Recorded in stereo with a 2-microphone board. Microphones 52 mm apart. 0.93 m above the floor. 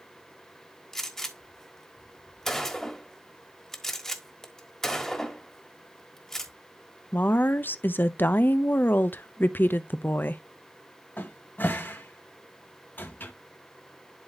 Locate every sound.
0.9 s a gunshot: 10° left (ahead or behind), 1.3 m
7.1 s a woman speaking: 40° left (ahead or behind), 0.5 m
11.2 s a cupboard door: 40° left (ahead or behind), 1.1 m